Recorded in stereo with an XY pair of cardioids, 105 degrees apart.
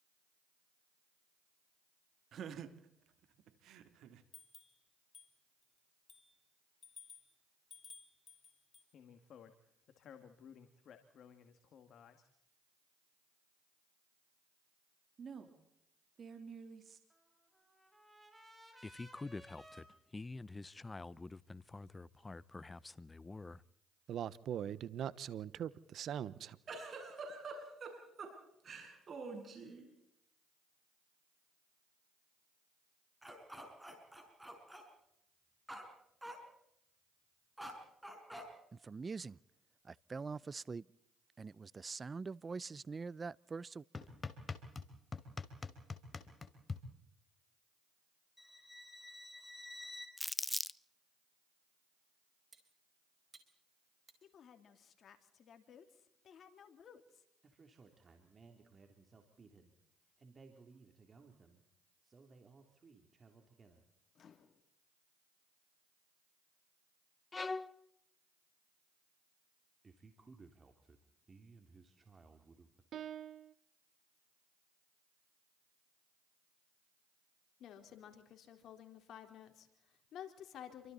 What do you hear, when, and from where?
2.3 s laughter: 55° right, 2.5 m; by 4.2 s 80° right, 3.5 m
4.3 s a bell: 35° left, 3.5 m
8.9 s a man speaking: 65° left, 2 m
15.2 s a woman speaking: 40° right, 3.5 m
17.1 s a trumpet: 5° right, 6.5 m
18.8 s a man speaking: 20° left, 0.8 m
24.1 s a man speaking: 60° right, 1.1 m
26.7 s a giggle: 40° right, 7.5 m
33.2 s a dog barking: 5° right, 6 m
38.7 s a man speaking: 25° right, 0.6 m
43.9 s hammering: 30° left, 3 m
48.4 s a violin: 10° left, 3 m
50.2 s crumpling: 10° left, 0.7 m
52.5 s cutlery clinking: 25° right, 4.5 m
54.2 s a woman speaking: 55° left, 3.5 m
57.4 s a man speaking: 30° right, 3 m
64.2 s a microwave: 55° left, 3 m
67.3 s a violin: 25° left, 1.1 m
69.8 s a man speaking: 25° right, 2.5 m
72.9 s a piano: 55° right, 0.9 m
77.6 s a woman speaking: 70° left, 4 m